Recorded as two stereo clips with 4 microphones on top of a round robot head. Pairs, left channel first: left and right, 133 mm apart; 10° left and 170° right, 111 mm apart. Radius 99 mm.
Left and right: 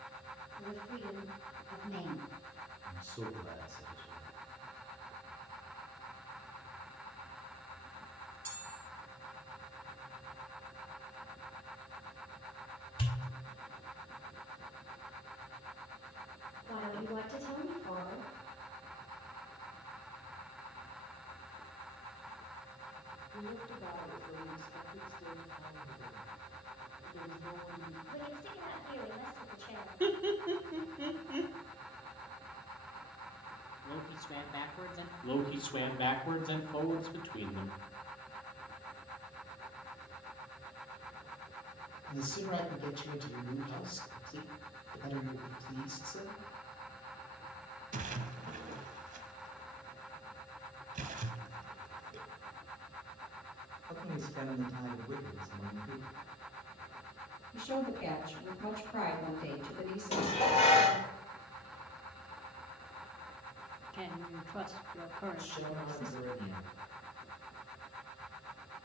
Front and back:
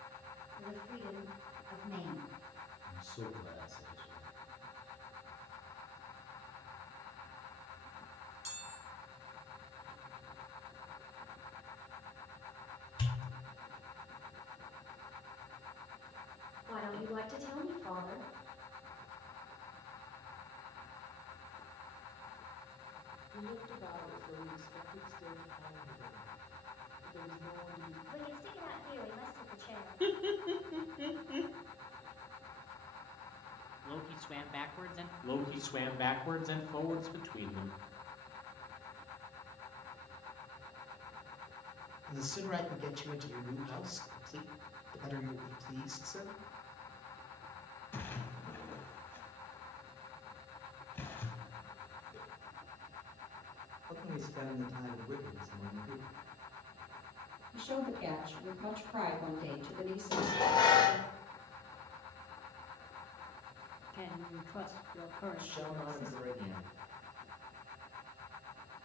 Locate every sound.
0.6 s a woman speaking: 125° left, 3 m
2.9 s a man speaking: 15° right, 1.6 m
8.4 s a chime: 170° left, 2 m
13.0 s a pop: 50° left, 2.5 m
16.7 s a woman speaking: 105° left, 1.5 m
23.3 s a woman speaking: 50° left, 1.5 m
28.1 s a woman speaking: 80° left, 2 m
30.0 s laughter: 130° right, 0.9 m
33.8 s a man speaking: 85° left, 0.7 m
35.2 s a man speaking: 55° left, 1.1 m
42.1 s a man speaking: 105° left, 1.7 m
47.9 s a splash: 65° right, 0.7 m
53.9 s a man speaking: 135° right, 1.4 m
57.5 s a woman speaking: 155° left, 3 m
60.1 s dishes clattering: 60° left, 1.1 m
63.9 s a woman speaking: 15° right, 0.8 m
65.3 s a man speaking: 115° left, 1.8 m